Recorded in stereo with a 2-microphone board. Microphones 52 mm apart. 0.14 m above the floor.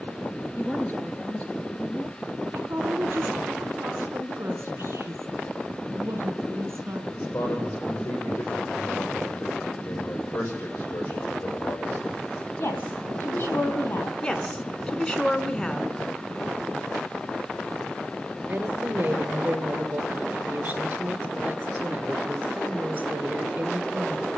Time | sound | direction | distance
0.6 | a woman speaking | 30° left (ahead or behind) | 1.8 m
2.5 | a woman speaking | 55° right (ahead or behind) | 3.5 m
7.1 | a man speaking | 75° left (ahead or behind) | 7 m
12.6 | a woman speaking | 60° left (ahead or behind) | 4 m
14.2 | a woman speaking | 20° left (ahead or behind) | 1.1 m
18.5 | a woman speaking | 35° right (ahead or behind) | 1.7 m